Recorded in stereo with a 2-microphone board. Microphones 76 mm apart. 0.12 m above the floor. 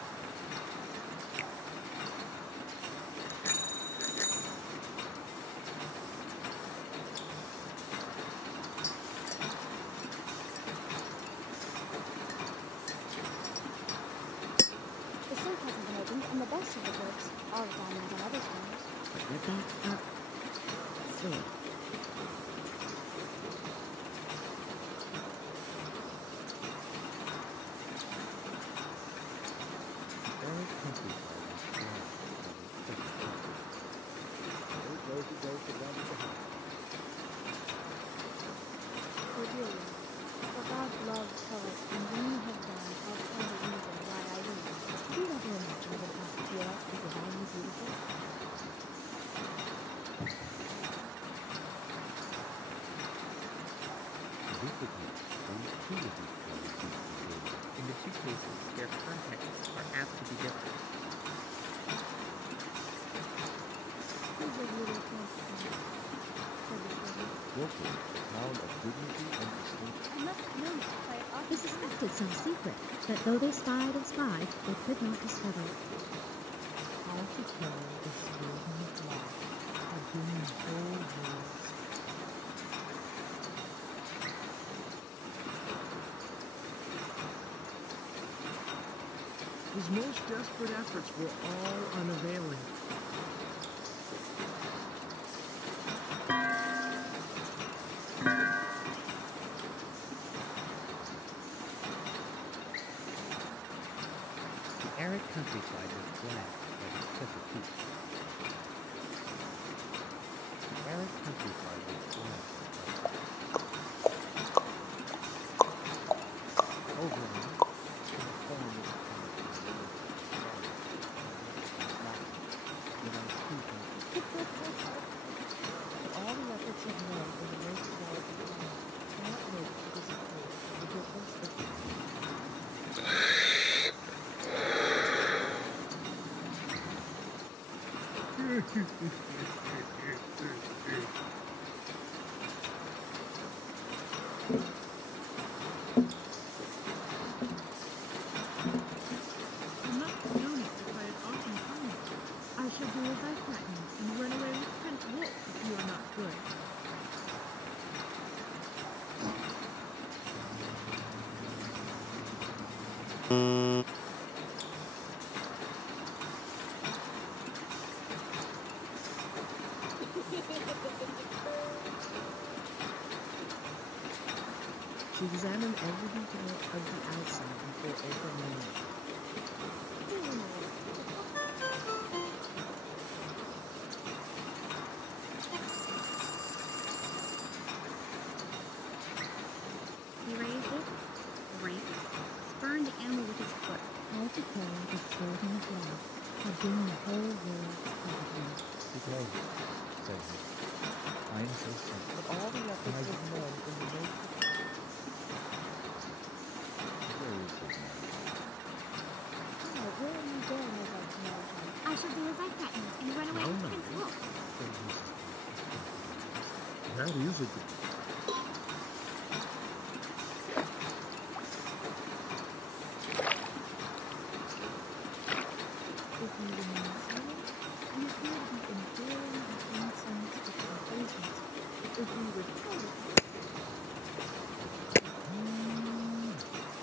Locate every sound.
1.4 s a finger snap: 25° left (ahead or behind)
3.2 s a bicycle bell: 30° left (ahead or behind)
8.8 s tapping: 35° left (ahead or behind)
15.3 s a woman speaking: 55° right (ahead or behind)
19.1 s a woman speaking: 20° left (ahead or behind)
30.3 s a man speaking: 70° right (ahead or behind)
34.7 s a man speaking: 40° right (ahead or behind)
39.4 s a woman speaking: centre (ahead or behind)
45.1 s a woman speaking: 15° left (ahead or behind)
50.2 s a cupboard door: 20° left (ahead or behind)
54.5 s a man speaking: 80° right
57.8 s a man speaking: 20° right (ahead or behind)
64.3 s a woman speaking: 30° right (ahead or behind)
67.5 s a man speaking: 50° left (ahead or behind)
70.1 s a woman speaking: 25° right (ahead or behind)
71.5 s a woman speaking: 35° left (ahead or behind)
77.0 s a woman speaking: 80° right
89.7 s a woman speaking: 15° right (ahead or behind)
96.3 s a clunk: 20° right (ahead or behind)
104.8 s a man speaking: 10° left (ahead or behind)
110.7 s a man speaking: 15° right (ahead or behind)
113.0 s ticking: 35° left (ahead or behind)
117.0 s a man speaking: 50° left (ahead or behind)
124.0 s laughter: 30° left (ahead or behind)
126.0 s a woman speaking: 10° right (ahead or behind)
131.6 s breathing: 5° right (ahead or behind)
138.4 s laughter: 30° right (ahead or behind)
144.5 s tapping: 75° left (ahead or behind)
149.8 s a woman speaking: 20° right (ahead or behind)
152.6 s a woman speaking: 20° right (ahead or behind)
159.2 s a rattle: 65° right (ahead or behind)
163.3 s a buzzer: 20° left (ahead or behind)
170.0 s laughter: 20° left (ahead or behind)
171.4 s a piano: 40° left (ahead or behind)
175.1 s a woman speaking: 35° left (ahead or behind)
180.0 s a woman speaking: 75° right (ahead or behind)
181.3 s a ringtone: 25° left (ahead or behind)
185.7 s a phone ringing: 45° left (ahead or behind)
190.3 s a woman speaking: centre (ahead or behind)
194.1 s a woman speaking: 65° left (ahead or behind)
198.9 s a man speaking: 50° right (ahead or behind)
202.2 s a woman speaking: 25° left (ahead or behind)
204.4 s a clink: 25° left (ahead or behind)
207.1 s a man speaking: 35° left (ahead or behind)
209.6 s a woman speaking: 55° left (ahead or behind)
211.8 s a woman speaking: 20° right (ahead or behind)
213.3 s a man speaking: 25° left (ahead or behind)
218.3 s a cowbell: 65° right (ahead or behind)
220.5 s a splash: 20° left (ahead or behind)
226.2 s a woman speaking: 40° left (ahead or behind)
233.2 s hammering: 35° left (ahead or behind)
235.2 s a phone buzzing: 25° right (ahead or behind)